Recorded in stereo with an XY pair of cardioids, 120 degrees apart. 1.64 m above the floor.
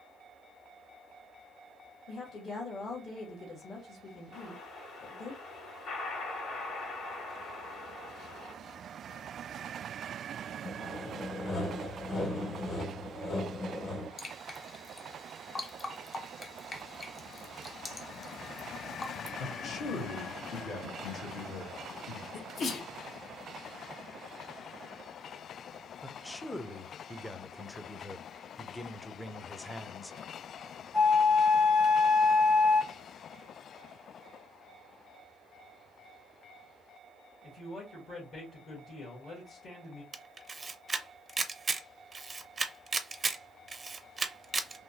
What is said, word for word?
We have to gather all day to get as much as we can eat, but then beginning to wring his hands. If you like your bread baked a good deal, let it stand in the...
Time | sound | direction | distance
2.1 | a woman speaking | 45° left | 1.6 m
4.3 | an explosion | 65° left | 2.5 m
10.6 | sawing | 40° left | 2.0 m
14.2 | dripping | 35° left | 0.7 m
19.4 | a man speaking | 65° left | 1.8 m
22.3 | a sneeze | 45° left | 0.6 m
26.0 | a man speaking | 10° left | 0.6 m
30.9 | a flute | 15° left | 1.0 m
37.4 | a man speaking | 45° left | 1.6 m
40.1 | a camera shutter | 25° right | 0.5 m